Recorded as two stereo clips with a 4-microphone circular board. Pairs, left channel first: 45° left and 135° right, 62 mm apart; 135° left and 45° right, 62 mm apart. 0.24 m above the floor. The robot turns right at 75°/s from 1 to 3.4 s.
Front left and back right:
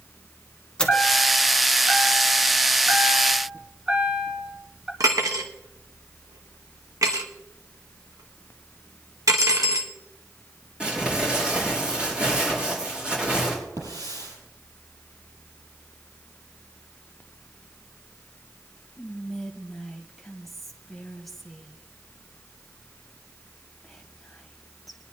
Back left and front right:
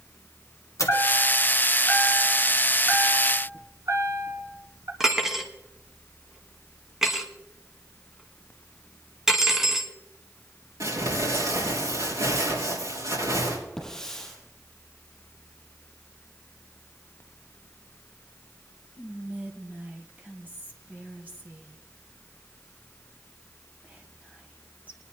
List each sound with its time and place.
0.8 s a chime: 120° left, 1.8 m; by 4.9 s 60° right, 1.8 m
5.0 s cutlery clinking: 130° right, 1.3 m
10.8 s crumpling: 65° right, 5.5 m
13.8 s a hiss: 145° right, 6.5 m
19.0 s whispering: 40° right, 1.4 m